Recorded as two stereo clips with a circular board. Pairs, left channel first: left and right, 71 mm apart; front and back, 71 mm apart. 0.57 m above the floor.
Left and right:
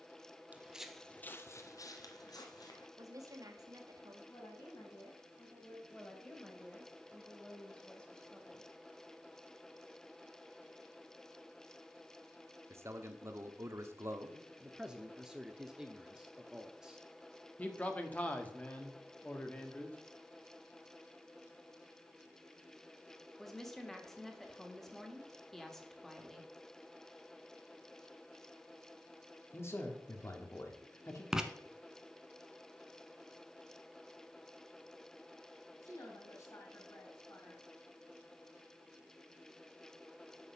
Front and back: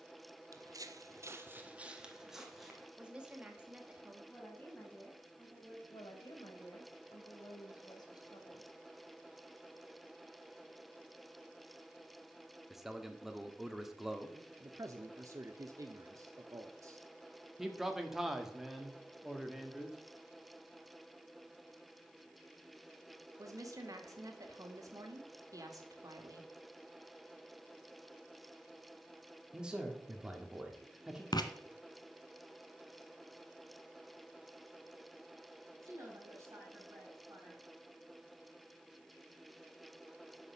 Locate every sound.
0.5 s footsteps: 155° right, 1.0 m; by 2.9 s 90° left, 2.0 m
3.0 s a woman speaking: 105° right, 2 m
4.3 s a woman speaking: 70° left, 4.5 m
5.9 s a woman speaking: 10° left, 2.5 m
12.7 s a man speaking: 95° right, 1.2 m
14.6 s a man speaking: 170° right, 0.8 m
17.6 s a man speaking: 105° left, 1.3 m
23.4 s a woman speaking: 175° left, 1.8 m
29.5 s a man speaking: 110° left, 1.6 m
31.3 s writing: 10° right, 1.0 m
35.8 s a woman speaking: 130° left, 5 m